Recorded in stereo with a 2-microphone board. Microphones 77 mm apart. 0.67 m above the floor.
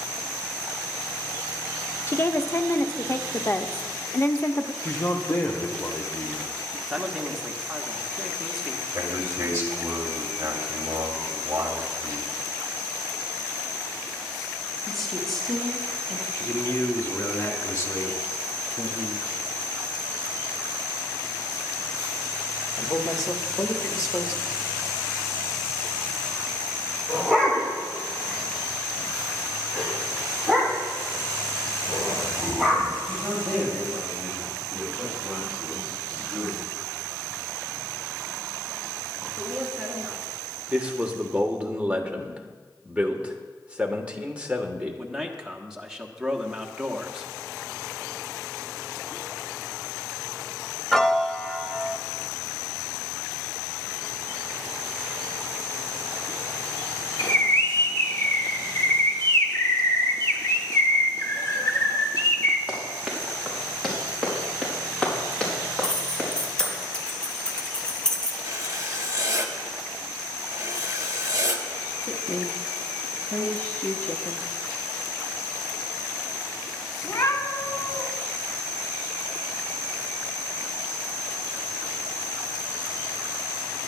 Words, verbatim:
She gave us ten minutes to take the boat, and then sent the... She's not there, replied he. Simultaneously, Tarzan, very clean speak. Every case closed with Captain Law, wild food. It stood still and she mused relentlessly, thinking, I hold myself fully at your disposal. He's not there. You're just one good. This was the Golden Legend, built seventeen seventy. When night comes, I shall throw them outdoors. Please, you chicken.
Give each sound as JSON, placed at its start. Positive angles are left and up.
{"t": 2.1, "sound": "a woman speaking", "side_deg": 35, "distance_m": 0.7}
{"t": 4.8, "sound": "a man speaking", "side_deg": 45, "distance_m": 1.1}
{"t": 6.9, "sound": "a man speaking", "side_deg": -5, "distance_m": 1.5}
{"t": 8.9, "sound": "a man speaking", "side_deg": -30, "distance_m": 3.0}
{"t": 14.9, "sound": "a woman speaking", "side_deg": 5, "distance_m": 4.5}
{"t": 16.4, "sound": "a man speaking", "side_deg": 50, "distance_m": 2.5}
{"t": 22.8, "sound": "a man speaking", "side_deg": 45, "distance_m": 1.4}
{"t": 27.1, "sound": "a dog barking", "side_deg": 15, "distance_m": 6.5}
{"t": 33.0, "sound": "a man speaking", "side_deg": 15, "distance_m": 5.0}
{"t": 39.4, "sound": "a woman speaking", "side_deg": 15, "distance_m": 3.5}
{"t": 40.7, "sound": "a man speaking", "side_deg": -15, "distance_m": 1.5}
{"t": 45.0, "sound": "a man speaking", "side_deg": -5, "distance_m": 1.3}
{"t": 50.9, "sound": "a piano", "side_deg": 5, "distance_m": 0.6}
{"t": 57.2, "sound": "a bird", "side_deg": 40, "distance_m": 1.1}
{"t": 62.7, "sound": "running footsteps", "side_deg": -10, "distance_m": 4.0}
{"t": 65.8, "sound": "keys jangling", "side_deg": 10, "distance_m": 1.4}
{"t": 68.5, "sound": "writing", "side_deg": -40, "distance_m": 1.3}
{"t": 72.0, "sound": "a woman speaking", "side_deg": 30, "distance_m": 1.0}
{"t": 77.0, "sound": "a cat meowing", "side_deg": 65, "distance_m": 1.7}